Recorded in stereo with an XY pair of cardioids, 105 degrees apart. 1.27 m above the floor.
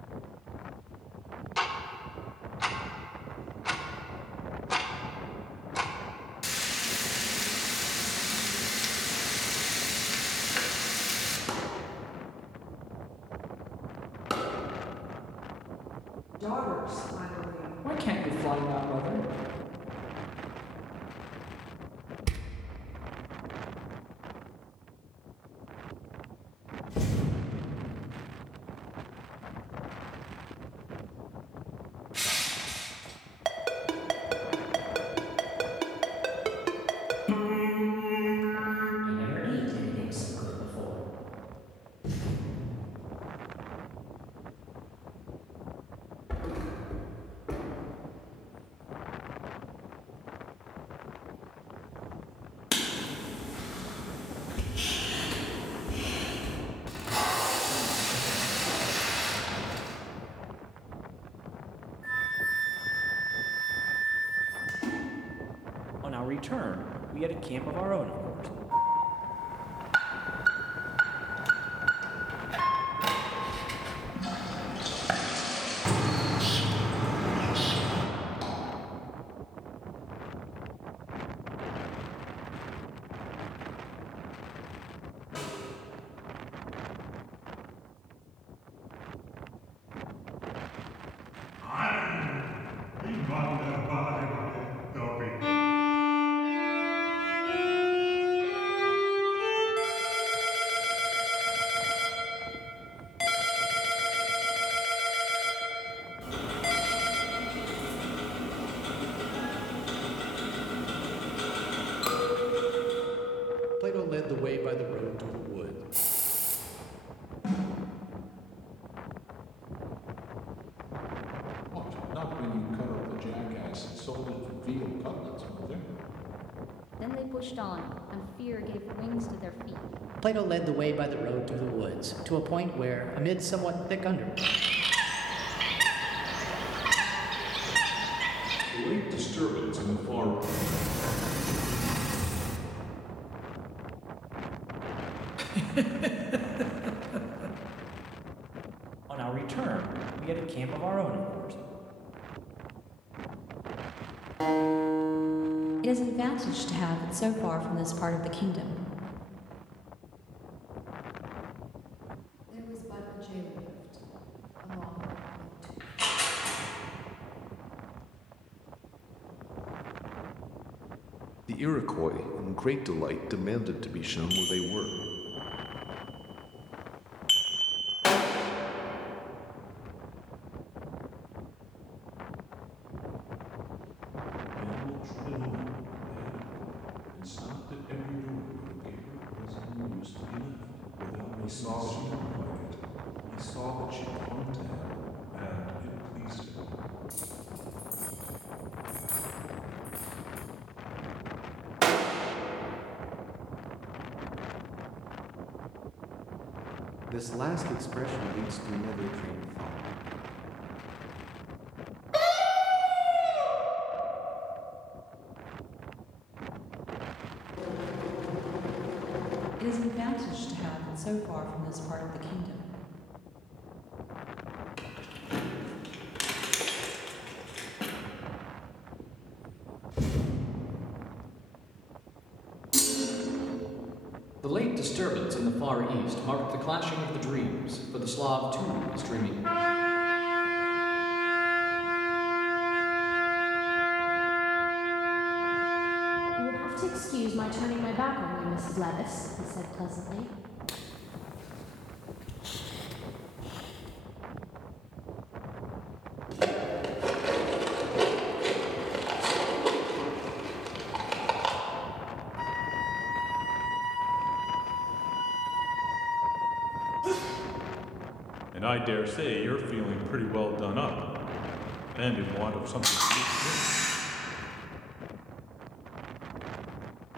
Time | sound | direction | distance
1.6 | ticking | 10° left | 0.7 m
6.4 | frying | 25° left | 1.1 m
11.5 | chopping | 5° right | 1.9 m
16.4 | a woman speaking | 60° left | 1.3 m
17.8 | a man speaking | 45° left | 1.4 m
22.3 | a door slam | 55° right | 0.6 m
26.9 | a thud | 50° left | 1.7 m
32.1 | crushing | straight ahead | 0.9 m
33.5 | a ringtone | 50° right | 0.6 m
37.3 | singing | 30° left | 1.4 m
39.0 | a woman speaking | 50° left | 1.3 m
42.0 | a thud | 70° left | 1.8 m
46.3 | a thud | 25° left | 2 m
52.7 | writing | 50° left | 2 m
56.9 | tape being pulled | straight ahead | 1.8 m
62.0 | a flute | 20° left | 2.5 m
64.7 | a splash | 50° left | 2.5 m
66.0 | a man speaking | 30° right | 0.5 m
68.7 | an alarm | 20° right | 1.1 m
74.2 | a toilet flushing | 35° left | 1.9 m
75.8 | a bird | 5° right | 1.1 m
78.4 | tapping | 30° left | 2.5 m
85.3 | a snare drum | 35° left | 2.5 m
91.6 | singing | 5° right | 1.8 m
95.4 | a violin | 60° left | 2.0 m
99.8 | a ringtone | 35° left | 1.6 m
106.2 | ticking | 65° left | 2.5 m
112.0 | a clink | 50° left | 1.1 m
113.8 | a man speaking | 60° right | 0.7 m
115.9 | a hiss | 15° right | 1.2 m
117.4 | a snare drum | 70° left | 2 m
121.7 | a man speaking | 50° left | 1.5 m
127.0 | a woman speaking | 70° left | 0.5 m
130.2 | a man speaking | 70° right | 0.5 m
134.4 | a bird | 35° right | 0.9 m
138.7 | a man speaking | 25° left | 2.5 m
140.4 | a sliding door | straight ahead | 0.7 m
145.4 | a giggle | 5° right | 0.6 m
149.1 | a man speaking | 40° right | 0.9 m
154.4 | a guitar | 5° left | 1.9 m
155.8 | a woman speaking | 30° left | 0.9 m
162.5 | a woman speaking | 45° left | 2.5 m
165.8 | tearing paper | 55° left | 3 m
171.5 | a man speaking | 30° left | 0.6 m
174.3 | a chime | 20° left | 1.8 m
178.0 | a gunshot | 45° left | 0.8 m
184.6 | a man speaking | 5° left | 1.4 m
191.4 | a man speaking | 40° left | 1.8 m
197.1 | keys jangling | 55° left | 3 m
201.8 | a gunshot | 60° right | 0.6 m
207.1 | a man speaking | 30° right | 0.6 m
212.1 | a scream | 10° left | 3 m
217.6 | boiling | 60° left | 0.5 m
219.6 | a woman speaking | 50° left | 1.3 m
224.8 | keys jangling | 40° left | 1.2 m
229.9 | a thud | 20° left | 2 m
232.7 | a clunk | 5° right | 1.7 m
234.4 | a man speaking | 15° left | 1.4 m
239.4 | a trumpet | 65° left | 2 m
246.4 | a woman speaking | 45° left | 0.6 m
250.7 | writing | 55° left | 0.8 m
256.3 | dishes clattering | 10° right | 1.1 m
262.4 | a flute | 35° left | 1.1 m
267.0 | a sneeze | 5° right | 1.0 m
268.5 | a man speaking | 25° left | 0.8 m
272.8 | a camera shutter | 35° left | 2.5 m